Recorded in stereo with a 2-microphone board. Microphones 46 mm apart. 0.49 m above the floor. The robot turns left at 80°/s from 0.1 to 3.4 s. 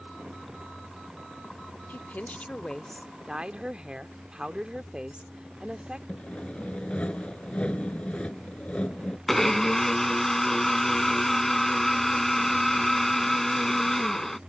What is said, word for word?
She pinched her waist, dyed her hair, powdered her face, and affected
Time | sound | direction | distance
1.9 | a woman speaking | 90° left | ?
6.1 | sawing | 30° left (ahead or behind) | ?
9.3 | a blender | 10° left (ahead or behind) | ?